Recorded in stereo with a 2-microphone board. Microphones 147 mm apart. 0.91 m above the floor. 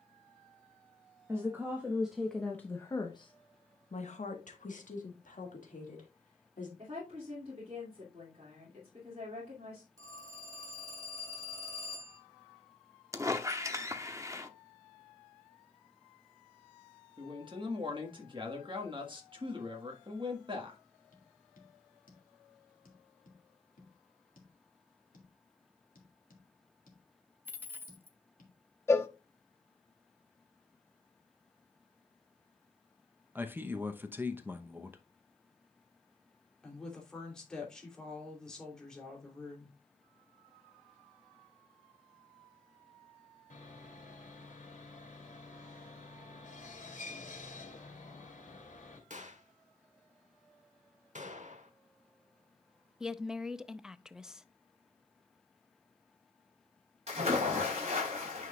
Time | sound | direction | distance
1.3 | a woman speaking | 20° right (ahead or behind) | 1.5 m
6.8 | a woman speaking | 45° right (ahead or behind) | 3 m
10.0 | a phone ringing | 25° right (ahead or behind) | 3.5 m
13.1 | a squeak | 20° right (ahead or behind) | 0.8 m
17.2 | a man speaking | 35° right (ahead or behind) | 1.5 m
21.1 | tapping | 75° left (ahead or behind) | 2 m
27.4 | a dropped coin | 15° right (ahead or behind) | 0.7 m
28.9 | a cowbell | 20° left (ahead or behind) | 0.7 m
33.4 | a man speaking | 15° right (ahead or behind) | 0.8 m
36.6 | a woman speaking | 5° left (ahead or behind) | 3 m
43.5 | sawing | 70° left (ahead or behind) | 2.5 m
49.1 | a gunshot | 60° right (ahead or behind) | 0.9 m
53.0 | a woman speaking | 5° right (ahead or behind) | 0.5 m
57.1 | a splash | 50° right (ahead or behind) | 5.5 m